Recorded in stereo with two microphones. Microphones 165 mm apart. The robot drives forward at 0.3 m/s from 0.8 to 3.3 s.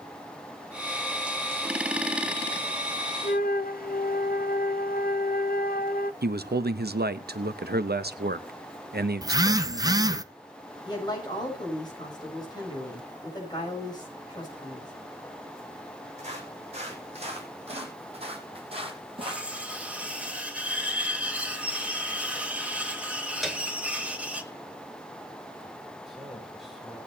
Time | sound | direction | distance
3.2 | a flute | 65° left (ahead or behind) | 0.5 m
6.2 | a man speaking | 70° right (ahead or behind) | 0.8 m
9.2 | a phone buzzing | 20° right (ahead or behind) | 0.6 m
10.8 | a man speaking | 25° left (ahead or behind) | 7.5 m
16.2 | footsteps | 40° right (ahead or behind) | 4.5 m
19.2 | cutlery clinking | 5° right (ahead or behind) | 1.2 m
23.4 | a piano | centre (ahead or behind) | 1.4 m
26.1 | a man speaking | centre (ahead or behind) | 5.5 m